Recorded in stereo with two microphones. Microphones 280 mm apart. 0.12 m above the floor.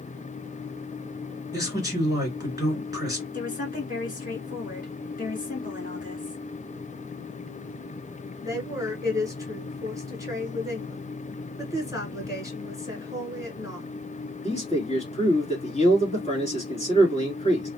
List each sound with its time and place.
1.5 s a man speaking: 10° right (ahead or behind), 1.8 m
3.3 s a woman speaking: 30° left (ahead or behind), 1.8 m
8.4 s a woman speaking: 10° right (ahead or behind), 1.4 m
14.4 s a man speaking: 25° left (ahead or behind), 1.8 m